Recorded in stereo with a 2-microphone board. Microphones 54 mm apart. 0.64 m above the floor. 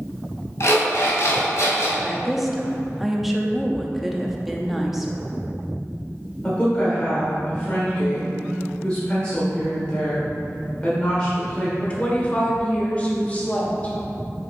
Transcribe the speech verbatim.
At this time, I am sure no one could have been nicer. A book I have, a friend gave me, whose pencil here and there had notched the plate. For twenty-five years you've slept.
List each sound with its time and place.
0.6 s an alarm clock: 55° left (ahead or behind), 2 m
2.0 s a woman speaking: 5° right (ahead or behind), 0.8 m
6.4 s a woman speaking: 20° left (ahead or behind), 2 m
11.8 s a woman speaking: 25° left (ahead or behind), 1.6 m